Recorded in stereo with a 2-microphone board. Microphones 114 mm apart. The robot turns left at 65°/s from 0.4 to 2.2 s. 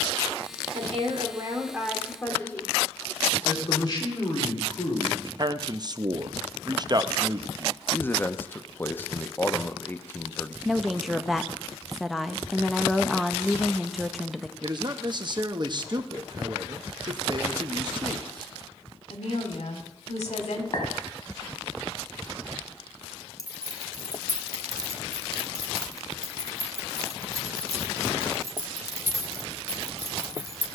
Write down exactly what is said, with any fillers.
An air of round-eyed profundity. As the machinery improved, Harrington swore, reached out to Newton. These events took place in the autumn of eighteen thirty. No danger of that, said I, and then I rode on, leaving him to return to the... It is not necessarily stupid, however, to fail to use tools. Amelia, who says anything?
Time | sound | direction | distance
0.7 | a woman speaking | 105° right | 1.9 m
3.4 | a man speaking | 40° left (ahead or behind) | 3 m
5.4 | a man speaking | 40° right (ahead or behind) | 0.5 m
7.9 | a man speaking | 20° left (ahead or behind) | 0.7 m
10.7 | a woman speaking | centre (ahead or behind) | 0.6 m
14.6 | a man speaking | 40° right (ahead or behind) | 0.8 m
19.1 | a woman speaking | 75° left (ahead or behind) | 2.5 m
20.7 | a clink | 45° left (ahead or behind) | 3 m
23.4 | keys jangling | 30° left (ahead or behind) | 0.9 m